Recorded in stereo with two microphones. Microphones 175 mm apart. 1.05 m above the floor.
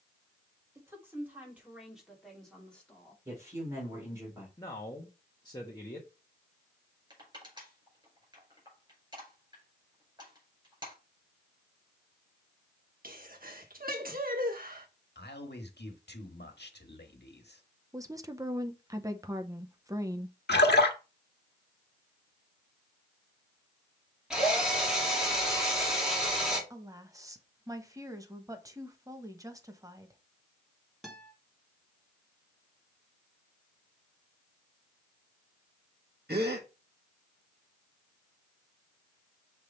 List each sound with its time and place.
0.8 s a woman speaking: 15° right (ahead or behind), 3 m; by 3.1 s 10° left (ahead or behind), 2.5 m
3.2 s a man speaking: 15° right (ahead or behind), 3.5 m
4.6 s a man speaking: 25° left (ahead or behind), 1.2 m
7.1 s crushing: 25° right (ahead or behind), 4.5 m
13.0 s a sneeze: 60° right (ahead or behind), 1.4 m
15.2 s a man speaking: 85° left, 1.4 m
17.9 s a woman speaking: 20° right (ahead or behind), 0.6 m
20.5 s a splash: 85° left, 1.3 m
24.3 s a drill: 5° right (ahead or behind), 2.5 m
26.7 s a woman speaking: 20° right (ahead or behind), 1.0 m
31.0 s a guitar: centre (ahead or behind), 2 m
36.3 s a gasp: 70° right (ahead or behind), 1.6 m